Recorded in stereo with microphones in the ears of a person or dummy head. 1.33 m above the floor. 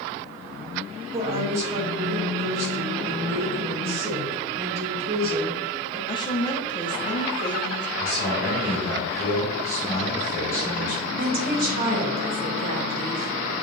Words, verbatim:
For I was hungry and thirsty and naked and sick and in prison. I shall never place any faith in I saw any of that pale, smiling face in his... And take child,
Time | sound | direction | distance
1.1 | a woman speaking | 15° right (ahead or behind) | 0.8 m
6.1 | a woman speaking | 30° left (ahead or behind) | 0.6 m
8.0 | a man speaking | 20° left (ahead or behind) | 1.6 m
11.2 | a woman speaking | 45° right (ahead or behind) | 1.1 m